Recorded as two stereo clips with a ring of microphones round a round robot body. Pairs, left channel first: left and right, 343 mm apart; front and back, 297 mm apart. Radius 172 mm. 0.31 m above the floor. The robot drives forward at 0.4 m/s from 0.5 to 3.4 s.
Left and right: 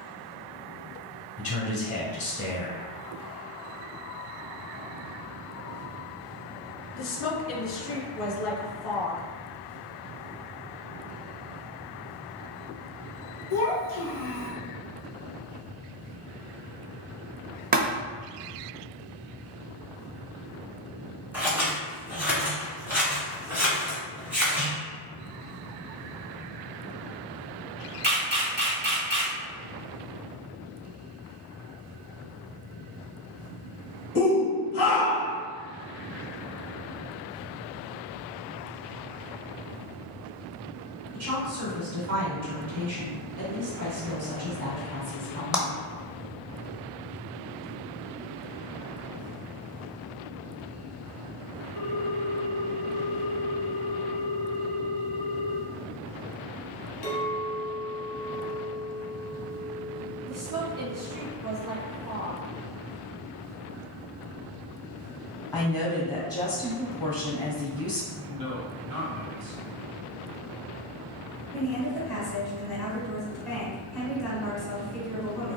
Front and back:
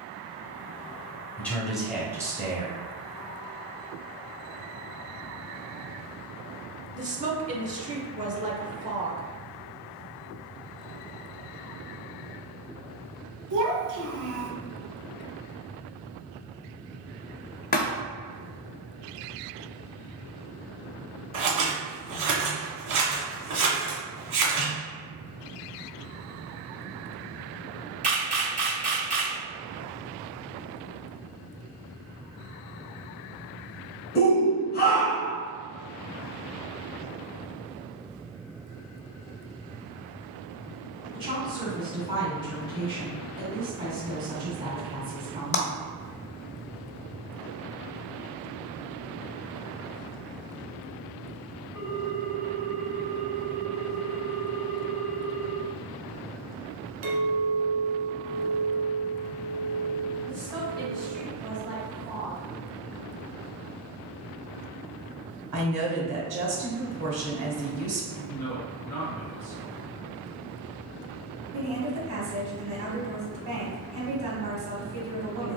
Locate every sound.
1.4 s a man speaking: 75° left, 1.3 m; by 2.8 s 135° left, 1.4 m
6.9 s a woman speaking: 125° left, 1.2 m
13.5 s a child speaking: 160° left, 1.8 m
17.7 s a thud: 40° right, 0.5 m
21.3 s scissors: 175° right, 1.8 m
28.0 s a camera shutter: 130° right, 1.8 m
34.1 s a shout: 35° left, 1.1 m
41.1 s a woman speaking: 105° right, 1.8 m
45.5 s a clap: 5° right, 1.1 m
51.8 s a ringtone: 150° right, 1.3 m
57.0 s a clink: 140° left, 1.3 m
60.2 s a woman speaking: 110° right, 1.5 m
65.5 s a woman speaking: 165° left, 1.6 m
68.1 s a man speaking: 80° right, 1.6 m
71.5 s a woman speaking: straight behind, 1.7 m